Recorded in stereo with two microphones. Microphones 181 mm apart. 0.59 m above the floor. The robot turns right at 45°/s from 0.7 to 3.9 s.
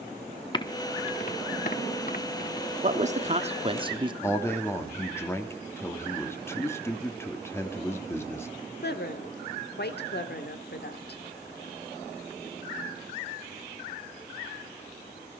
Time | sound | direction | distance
0.5 | typing on a keyboard | 25° left (ahead or behind) | 0.6 m
2.8 | a man speaking | 90° right | 1.0 m
4.2 | a man speaking | 15° left (ahead or behind) | 1.2 m
8.8 | a woman speaking | 65° left (ahead or behind) | 1.2 m